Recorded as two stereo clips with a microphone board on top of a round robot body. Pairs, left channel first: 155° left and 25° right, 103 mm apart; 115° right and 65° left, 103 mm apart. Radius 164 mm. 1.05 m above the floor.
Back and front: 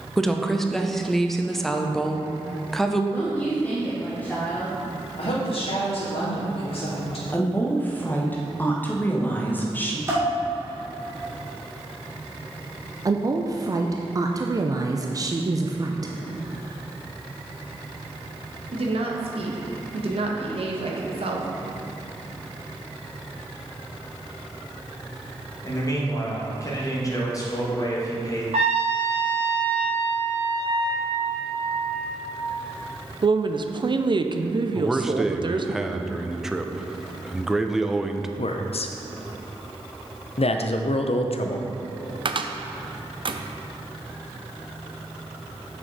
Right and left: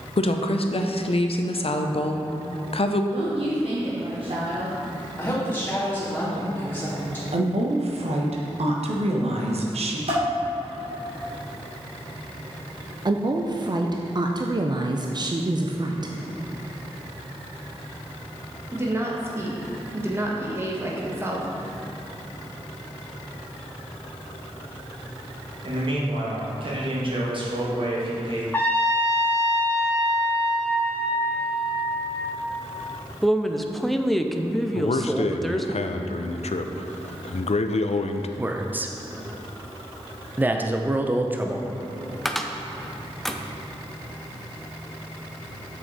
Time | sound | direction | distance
0.2 | a woman speaking | 115° right | 0.8 m
3.1 | a woman speaking | 85° left | 1.2 m
5.2 | a woman speaking | 175° left | 2.5 m
7.3 | a woman speaking | 85° left | 1.0 m
10.1 | dishes clattering | 40° left | 2.5 m
13.1 | a woman speaking | 30° left | 0.6 m
18.7 | a woman speaking | straight ahead | 1.4 m
25.6 | a man speaking | 100° left | 2 m
28.5 | a trumpet | 40° right | 0.7 m
33.2 | a woman speaking | 25° right | 0.7 m
34.8 | a man speaking | 110° right | 0.5 m
38.4 | a man speaking | 140° left | 0.5 m
42.2 | a cupboard door | 25° right | 0.7 m